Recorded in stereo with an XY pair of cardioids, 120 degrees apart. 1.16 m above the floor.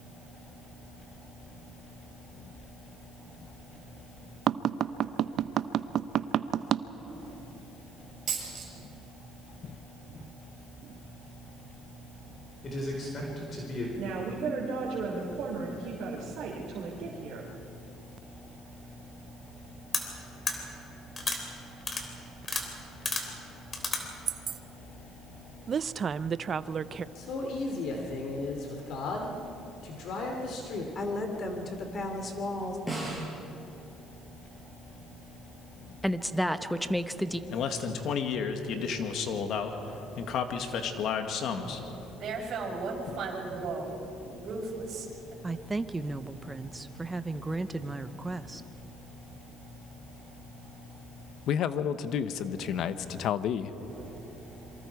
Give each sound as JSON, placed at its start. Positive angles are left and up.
{"t": 4.5, "sound": "tapping", "azimuth_deg": -60, "distance_m": 0.6}
{"t": 8.3, "sound": "a dropped coin", "azimuth_deg": -55, "distance_m": 7.0}
{"t": 12.6, "sound": "a man speaking", "azimuth_deg": 35, "distance_m": 4.5}
{"t": 14.0, "sound": "a woman speaking", "azimuth_deg": -65, "distance_m": 3.5}
{"t": 19.9, "sound": "cutlery clinking", "azimuth_deg": 30, "distance_m": 3.0}
{"t": 24.3, "sound": "keys jangling", "azimuth_deg": -50, "distance_m": 0.9}
{"t": 25.7, "sound": "a woman speaking", "azimuth_deg": -35, "distance_m": 0.6}
{"t": 27.1, "sound": "a man speaking", "azimuth_deg": 60, "distance_m": 3.0}
{"t": 30.9, "sound": "a woman speaking", "azimuth_deg": 35, "distance_m": 3.5}
{"t": 32.9, "sound": "a snare drum", "azimuth_deg": 5, "distance_m": 8.0}
{"t": 36.0, "sound": "a woman speaking", "azimuth_deg": 0, "distance_m": 0.9}
{"t": 37.5, "sound": "a man speaking", "azimuth_deg": 65, "distance_m": 2.0}
{"t": 42.2, "sound": "a woman speaking", "azimuth_deg": -55, "distance_m": 6.0}
{"t": 45.4, "sound": "a woman speaking", "azimuth_deg": -15, "distance_m": 0.9}
{"t": 51.5, "sound": "a man speaking", "azimuth_deg": 65, "distance_m": 0.9}